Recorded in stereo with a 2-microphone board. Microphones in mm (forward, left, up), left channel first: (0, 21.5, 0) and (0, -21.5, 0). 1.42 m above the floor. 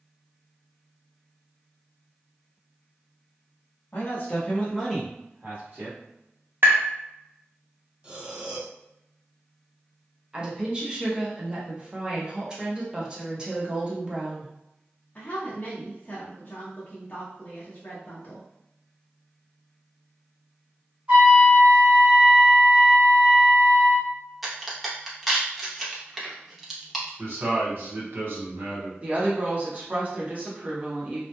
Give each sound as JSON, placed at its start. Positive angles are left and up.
{"t": 3.9, "sound": "a man speaking", "side_deg": 55, "distance_m": 0.9}
{"t": 6.6, "sound": "tapping", "side_deg": -55, "distance_m": 0.6}
{"t": 8.0, "sound": "breathing", "side_deg": -20, "distance_m": 0.6}
{"t": 10.3, "sound": "a woman speaking", "side_deg": -20, "distance_m": 0.6}
{"t": 15.2, "sound": "a woman speaking", "side_deg": 35, "distance_m": 0.6}
{"t": 21.1, "sound": "a trumpet", "side_deg": -25, "distance_m": 1.2}
{"t": 24.4, "sound": "a crack", "side_deg": 0, "distance_m": 0.6}
{"t": 27.2, "sound": "a man speaking", "side_deg": -50, "distance_m": 1.1}
{"t": 29.0, "sound": "a woman speaking", "side_deg": -30, "distance_m": 0.7}